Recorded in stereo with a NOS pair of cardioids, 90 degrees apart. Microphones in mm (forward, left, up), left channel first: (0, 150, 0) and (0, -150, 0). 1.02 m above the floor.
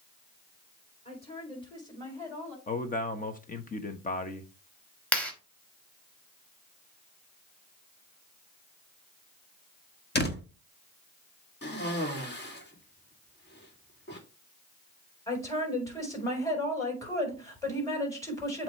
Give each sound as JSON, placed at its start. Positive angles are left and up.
{"t": 1.1, "sound": "a woman speaking", "azimuth_deg": 20, "distance_m": 5.0}
{"t": 2.7, "sound": "a man speaking", "azimuth_deg": 30, "distance_m": 1.2}
{"t": 5.1, "sound": "a clap", "azimuth_deg": 5, "distance_m": 2.5}
{"t": 10.2, "sound": "a door slam", "azimuth_deg": 35, "distance_m": 1.4}
{"t": 11.6, "sound": "a cough", "azimuth_deg": 35, "distance_m": 3.5}
{"t": 15.3, "sound": "a woman speaking", "azimuth_deg": 10, "distance_m": 4.5}